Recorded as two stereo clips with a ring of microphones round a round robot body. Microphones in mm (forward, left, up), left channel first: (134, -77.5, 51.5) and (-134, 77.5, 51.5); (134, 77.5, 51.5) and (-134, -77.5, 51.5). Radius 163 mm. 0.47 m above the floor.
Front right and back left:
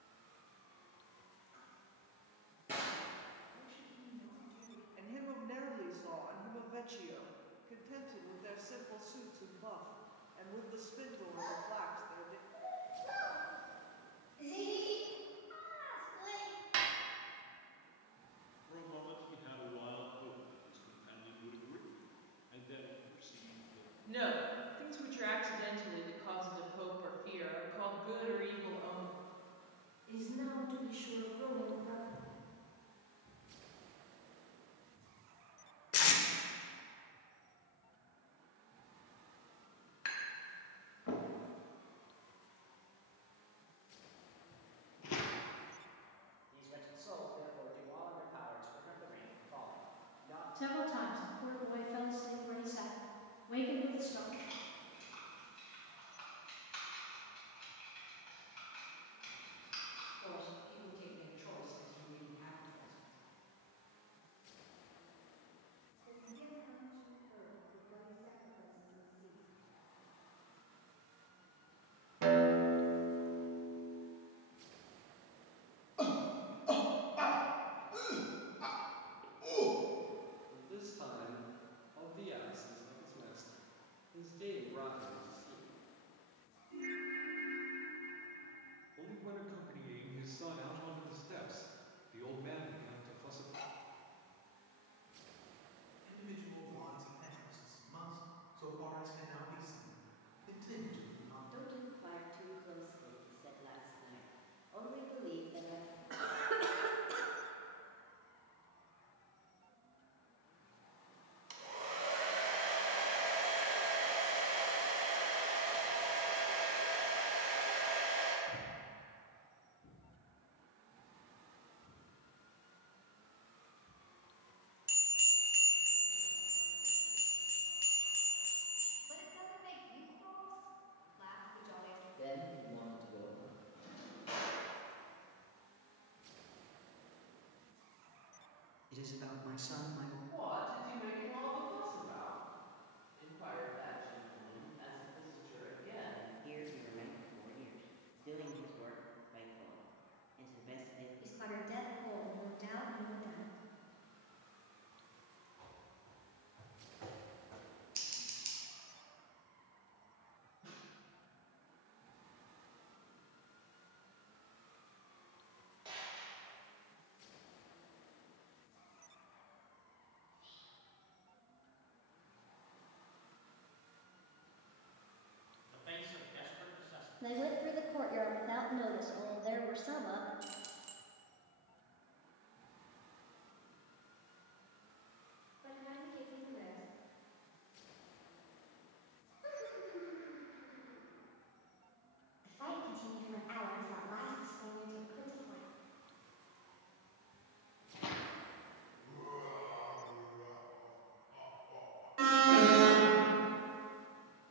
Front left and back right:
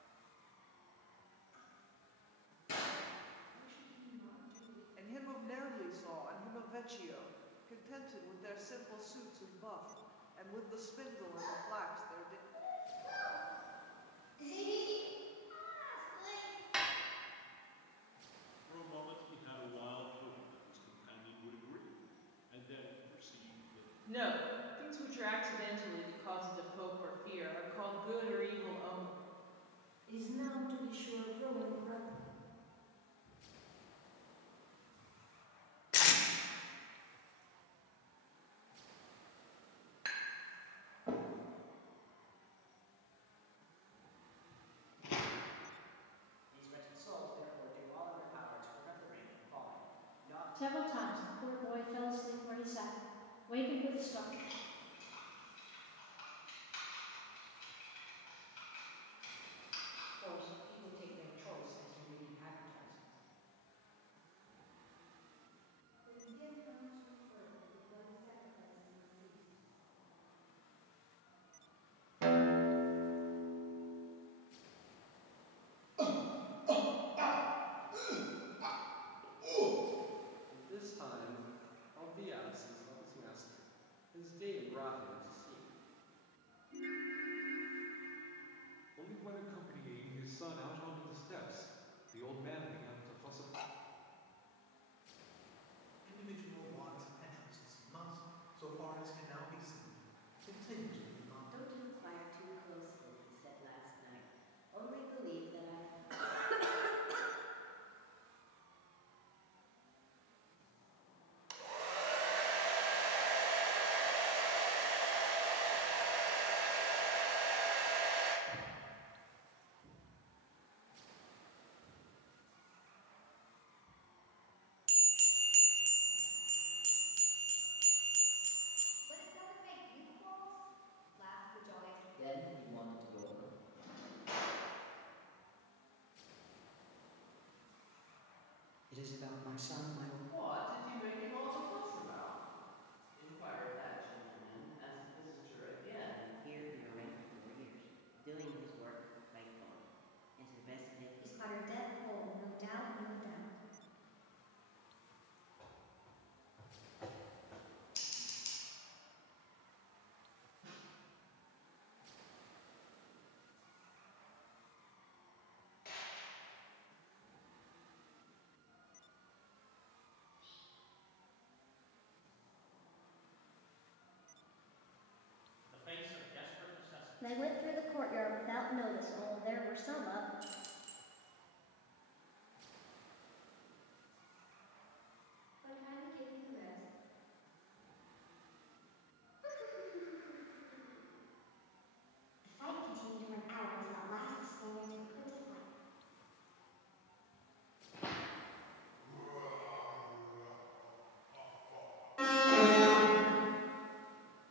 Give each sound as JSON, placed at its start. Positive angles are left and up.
{"t": 1.5, "sound": "crushing", "azimuth_deg": 65, "distance_m": 2.0}
{"t": 3.5, "sound": "a woman speaking", "azimuth_deg": -135, "distance_m": 2.0}
{"t": 5.0, "sound": "a woman speaking", "azimuth_deg": 120, "distance_m": 0.8}
{"t": 11.4, "sound": "a child speaking", "azimuth_deg": 55, "distance_m": 2.5}
{"t": 16.7, "sound": "dishes clattering", "azimuth_deg": 125, "distance_m": 0.5}
{"t": 18.7, "sound": "a man speaking", "azimuth_deg": 5, "distance_m": 0.9}
{"t": 24.1, "sound": "a woman speaking", "azimuth_deg": 135, "distance_m": 1.3}
{"t": 30.1, "sound": "a woman speaking", "azimuth_deg": 175, "distance_m": 1.9}
{"t": 32.1, "sound": "breathing", "azimuth_deg": 60, "distance_m": 1.5}
{"t": 35.9, "sound": "tape being pulled", "azimuth_deg": 15, "distance_m": 0.6}
{"t": 40.0, "sound": "tapping", "azimuth_deg": -75, "distance_m": 1.0}
{"t": 44.5, "sound": "footsteps", "azimuth_deg": 5, "distance_m": 0.8}
{"t": 46.5, "sound": "a man speaking", "azimuth_deg": -135, "distance_m": 1.9}
{"t": 50.5, "sound": "a woman speaking", "azimuth_deg": -30, "distance_m": 0.9}
{"t": 54.3, "sound": "keys jangling", "azimuth_deg": 55, "distance_m": 2.5}
{"t": 60.2, "sound": "a woman speaking", "azimuth_deg": -70, "distance_m": 1.7}
{"t": 66.0, "sound": "a woman speaking", "azimuth_deg": -175, "distance_m": 1.8}
{"t": 72.2, "sound": "a guitar", "azimuth_deg": -175, "distance_m": 0.8}
{"t": 76.0, "sound": "a shout", "azimuth_deg": -115, "distance_m": 1.5}
{"t": 80.5, "sound": "a man speaking", "azimuth_deg": 145, "distance_m": 1.3}
{"t": 86.7, "sound": "a ringtone", "azimuth_deg": 155, "distance_m": 1.7}
{"t": 89.0, "sound": "a man speaking", "azimuth_deg": 110, "distance_m": 1.3}
{"t": 93.5, "sound": "cutlery clinking", "azimuth_deg": 15, "distance_m": 0.5}
{"t": 96.0, "sound": "a man speaking", "azimuth_deg": 120, "distance_m": 2.5}
{"t": 101.5, "sound": "a woman speaking", "azimuth_deg": -155, "distance_m": 1.3}
{"t": 106.1, "sound": "a cough", "azimuth_deg": -175, "distance_m": 1.0}
{"t": 111.5, "sound": "a hair dryer", "azimuth_deg": -145, "distance_m": 0.7}
{"t": 118.5, "sound": "breathing", "azimuth_deg": -80, "distance_m": 0.5}
{"t": 124.9, "sound": "a bell", "azimuth_deg": -125, "distance_m": 0.8}
{"t": 129.0, "sound": "a woman speaking", "azimuth_deg": -35, "distance_m": 1.6}
{"t": 132.2, "sound": "a man speaking", "azimuth_deg": 15, "distance_m": 1.5}
{"t": 133.8, "sound": "a drawer", "azimuth_deg": 40, "distance_m": 1.9}
{"t": 138.9, "sound": "a man speaking", "azimuth_deg": 145, "distance_m": 1.0}
{"t": 140.3, "sound": "a woman speaking", "azimuth_deg": 90, "distance_m": 2.5}
{"t": 146.4, "sound": "a man speaking", "azimuth_deg": -175, "distance_m": 1.0}
{"t": 151.2, "sound": "a woman speaking", "azimuth_deg": 5, "distance_m": 1.2}
{"t": 155.6, "sound": "running footsteps", "azimuth_deg": 115, "distance_m": 2.5}
{"t": 157.9, "sound": "scissors", "azimuth_deg": 85, "distance_m": 1.3}
{"t": 160.6, "sound": "a snare drum", "azimuth_deg": -160, "distance_m": 2.5}
{"t": 165.8, "sound": "a gunshot", "azimuth_deg": 80, "distance_m": 1.0}
{"t": 170.3, "sound": "whispering", "azimuth_deg": 5, "distance_m": 2.5}
{"t": 175.7, "sound": "a man speaking", "azimuth_deg": 130, "distance_m": 2.0}
{"t": 177.2, "sound": "a woman speaking", "azimuth_deg": 100, "distance_m": 0.8}
{"t": 180.4, "sound": "keys jangling", "azimuth_deg": 170, "distance_m": 0.7}
{"t": 185.6, "sound": "a woman speaking", "azimuth_deg": -165, "distance_m": 2.5}
{"t": 189.4, "sound": "laughter", "azimuth_deg": 10, "distance_m": 1.4}
{"t": 192.4, "sound": "a woman speaking", "azimuth_deg": 50, "distance_m": 2.5}
{"t": 197.3, "sound": "footsteps", "azimuth_deg": -50, "distance_m": 0.8}
{"t": 198.9, "sound": "laughter", "azimuth_deg": 5, "distance_m": 2.5}
{"t": 202.2, "sound": "an alarm", "azimuth_deg": 115, "distance_m": 0.7}